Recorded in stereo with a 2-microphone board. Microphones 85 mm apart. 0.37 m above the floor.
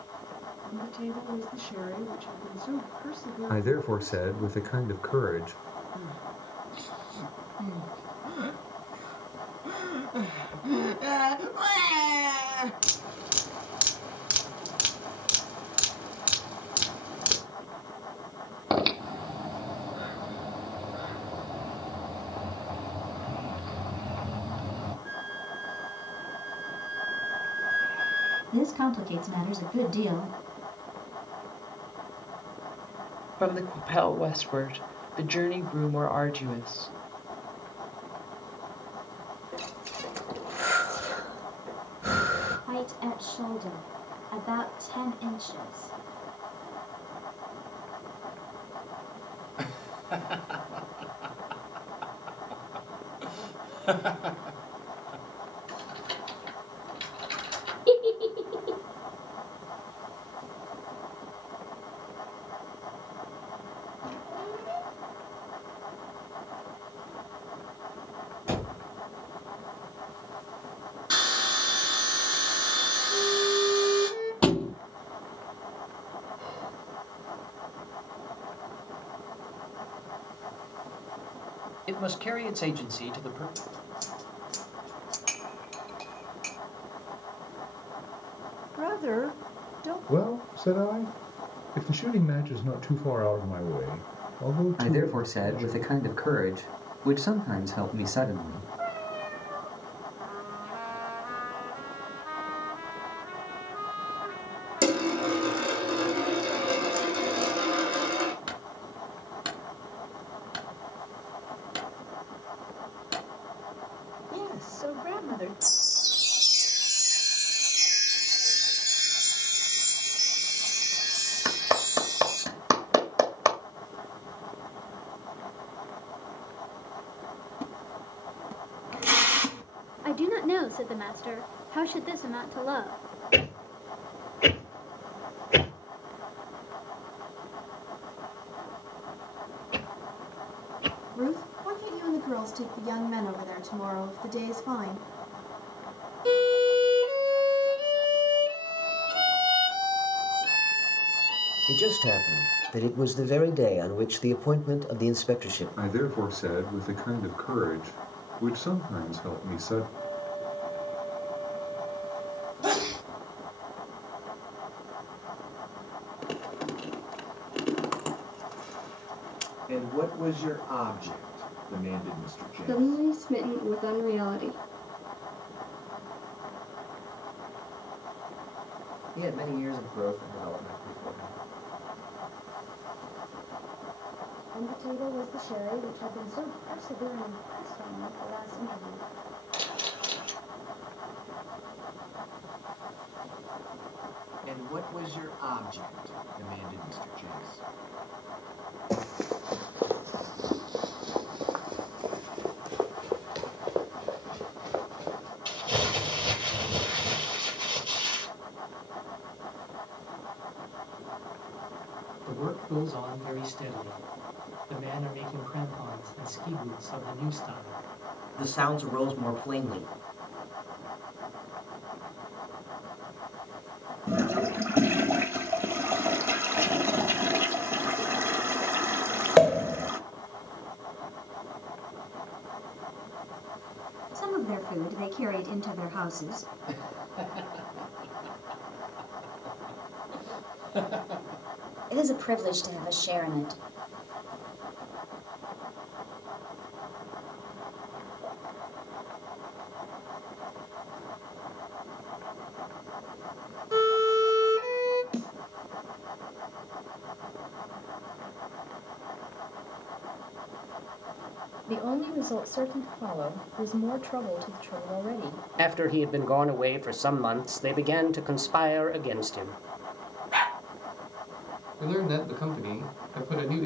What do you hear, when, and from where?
0.7 s a woman speaking: 15° right (ahead or behind), 3.5 m
3.5 s a man speaking: 30° left (ahead or behind), 1.2 m
6.0 s crying: 80° right, 1.4 m
12.8 s dripping: 20° right (ahead or behind), 2.5 m
18.7 s breathing: 65° right (ahead or behind), 2.5 m
25.1 s a flute: 15° right (ahead or behind), 4.5 m
28.5 s a woman speaking: 45° right (ahead or behind), 3 m
33.4 s a woman speaking: 15° left (ahead or behind), 1.3 m
39.5 s breathing: 30° right (ahead or behind), 3 m
42.7 s a woman speaking: 65° right (ahead or behind), 4 m
49.6 s laughter: 10° right (ahead or behind), 2.0 m
55.7 s typing on a keyboard: 80° right, 4 m
57.9 s a giggle: 60° right (ahead or behind), 5.5 m
64.0 s a squeak: 35° right (ahead or behind), 4.5 m
68.5 s a door slam: 30° right (ahead or behind), 3 m
71.1 s a bell: 60° right (ahead or behind), 6 m
73.1 s a violin: 50° right (ahead or behind), 2 m
74.4 s a thud: 15° left (ahead or behind), 0.8 m
76.4 s whispering: 50° right (ahead or behind), 3 m
81.9 s a man speaking: 10° left (ahead or behind), 1.9 m
83.5 s scissors: 55° right (ahead or behind), 5 m
85.3 s cutlery clinking: 5° left (ahead or behind), 0.7 m
88.8 s a woman speaking: 30° right (ahead or behind), 0.9 m
90.1 s a man speaking: 35° left (ahead or behind), 1.7 m
94.8 s a man speaking: 40° right (ahead or behind), 2.5 m
98.8 s a cat meowing: 55° right (ahead or behind), 5.5 m
100.2 s a trumpet: 25° right (ahead or behind), 6 m
104.8 s a dropped coin: 85° right, 4 m
108.5 s a clunk: 70° right (ahead or behind), 3 m
114.3 s a woman speaking: 40° right (ahead or behind), 1.4 m
115.6 s a chime: 45° right (ahead or behind), 1.7 m
121.5 s a clap: 45° right (ahead or behind), 1.6 m
127.6 s a splash: 25° right (ahead or behind), 1.6 m
130.0 s a woman speaking: 25° right (ahead or behind), 0.8 m
133.3 s a whoosh: 30° left (ahead or behind), 2 m
139.7 s a whoosh: 55° right (ahead or behind), 0.6 m
141.2 s a woman speaking: 45° right (ahead or behind), 3.5 m
146.2 s a violin: 70° right (ahead or behind), 2 m
151.7 s a man speaking: 30° left (ahead or behind), 1.3 m
155.8 s a man speaking: 40° right (ahead or behind), 4 m
159.9 s a flute: 75° right (ahead or behind), 4.5 m
162.6 s a sneeze: 60° right (ahead or behind), 2 m
166.2 s chewing: 10° left (ahead or behind), 1.8 m
169.7 s a man speaking: 25° right (ahead or behind), 4 m
172.7 s a woman speaking: 50° right (ahead or behind), 4 m
179.2 s a man speaking: 55° right (ahead or behind), 3.5 m
184.5 s a woman speaking: 40° right (ahead or behind), 1.6 m
189.5 s a camera shutter: 70° right (ahead or behind), 3.5 m
194.4 s a man speaking: 70° right (ahead or behind), 3 m
198.9 s running footsteps: centre (ahead or behind), 1.0 m; by 205.3 s 45° right (ahead or behind), 2.5 m
205.4 s crumpling: 70° right (ahead or behind), 7 m
212.3 s a man speaking: 65° right (ahead or behind), 3.5 m
218.4 s a man speaking: 15° left (ahead or behind), 2.5 m
224.1 s a toilet flushing: 30° right (ahead or behind), 1.1 m
229.4 s a pop: 5° left (ahead or behind), 0.5 m
234.2 s a woman speaking: 40° right (ahead or behind), 3 m
236.7 s laughter: 60° right (ahead or behind), 7 m
241.9 s a woman speaking: 50° right (ahead or behind), 1.9 m
248.2 s a pop: 80° right, 4.5 m
253.7 s a violin: 45° right (ahead or behind), 1.0 m
255.1 s a snare drum: 25° right (ahead or behind), 3 m
261.7 s a woman speaking: 25° right (ahead or behind), 1.7 m
265.6 s a man speaking: 45° right (ahead or behind), 1.2 m
270.3 s a dog barking: 65° right (ahead or behind), 7 m
271.8 s a man speaking: 55° right (ahead or behind), 3 m